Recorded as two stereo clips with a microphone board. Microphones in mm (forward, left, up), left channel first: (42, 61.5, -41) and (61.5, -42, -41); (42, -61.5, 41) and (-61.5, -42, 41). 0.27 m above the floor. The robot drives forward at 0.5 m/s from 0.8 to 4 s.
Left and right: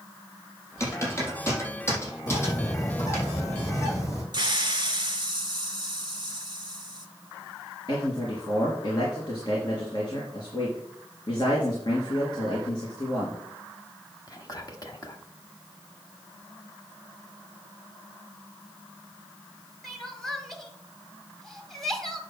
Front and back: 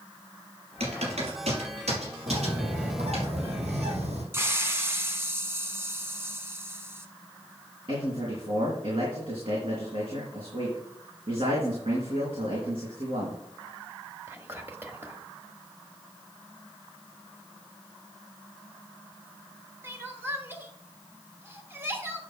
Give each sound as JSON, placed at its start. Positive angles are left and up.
{"t": 0.8, "sound": "typing on a keyboard", "azimuth_deg": 160, "distance_m": 4.0}
{"t": 2.3, "sound": "a bird", "azimuth_deg": 150, "distance_m": 2.0}
{"t": 4.3, "sound": "a hiss", "azimuth_deg": -125, "distance_m": 1.2}
{"t": 7.9, "sound": "a man speaking", "azimuth_deg": 145, "distance_m": 3.0}
{"t": 14.3, "sound": "whispering", "azimuth_deg": 115, "distance_m": 1.1}
{"t": 19.8, "sound": "crying", "azimuth_deg": 180, "distance_m": 1.5}